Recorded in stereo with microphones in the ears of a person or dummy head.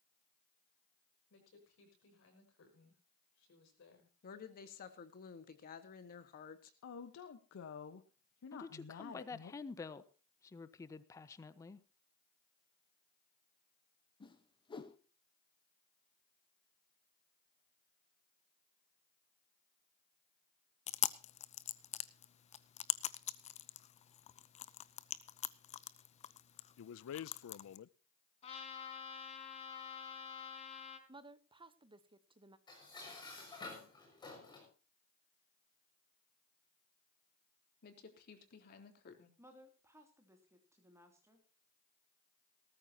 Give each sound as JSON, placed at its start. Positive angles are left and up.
{"t": 1.3, "sound": "a woman speaking", "side_deg": 80, "distance_m": 6.5}
{"t": 4.2, "sound": "a woman speaking", "side_deg": 50, "distance_m": 1.7}
{"t": 6.8, "sound": "a woman speaking", "side_deg": 70, "distance_m": 1.1}
{"t": 8.5, "sound": "a woman speaking", "side_deg": 15, "distance_m": 1.1}
{"t": 14.2, "sound": "a whoosh", "side_deg": 25, "distance_m": 1.1}
{"t": 20.9, "sound": "chewing", "side_deg": 35, "distance_m": 0.6}
{"t": 26.8, "sound": "a man speaking", "side_deg": 80, "distance_m": 0.5}
{"t": 28.4, "sound": "a trumpet", "side_deg": 40, "distance_m": 4.0}
{"t": 31.1, "sound": "a woman speaking", "side_deg": -30, "distance_m": 1.1}
{"t": 32.7, "sound": "dishes clattering", "side_deg": 25, "distance_m": 6.0}
{"t": 37.8, "sound": "a woman speaking", "side_deg": 60, "distance_m": 3.5}
{"t": 39.4, "sound": "a woman speaking", "side_deg": -15, "distance_m": 3.0}